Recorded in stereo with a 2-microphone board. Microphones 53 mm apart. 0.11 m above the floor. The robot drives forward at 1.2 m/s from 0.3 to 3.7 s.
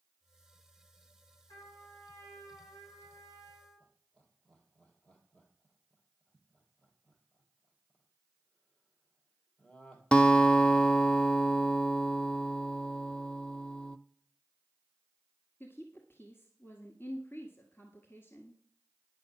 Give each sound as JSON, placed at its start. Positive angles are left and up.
{"t": 1.5, "sound": "a trumpet", "side_deg": 80, "distance_m": 9.5}
{"t": 3.8, "sound": "laughter", "side_deg": 15, "distance_m": 3.5}
{"t": 10.1, "sound": "a guitar", "side_deg": 20, "distance_m": 0.6}
{"t": 15.6, "sound": "a woman speaking", "side_deg": 40, "distance_m": 1.7}